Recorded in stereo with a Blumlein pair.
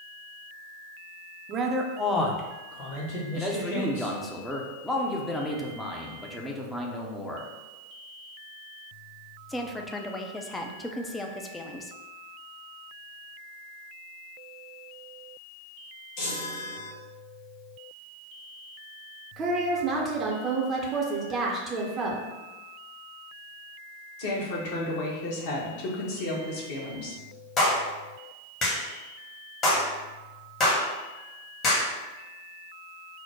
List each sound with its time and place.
1.5 s a man speaking: 35° right, 0.6 m; by 4.1 s 50° left, 2 m
3.3 s a man speaking: 10° left, 0.7 m
9.5 s a woman speaking: 10° left, 0.5 m
16.2 s a chime: 50° left, 1.7 m
19.4 s a woman speaking: 25° right, 0.7 m
24.2 s a woman speaking: 50° left, 1.3 m
27.6 s a clap: 30° left, 1.3 m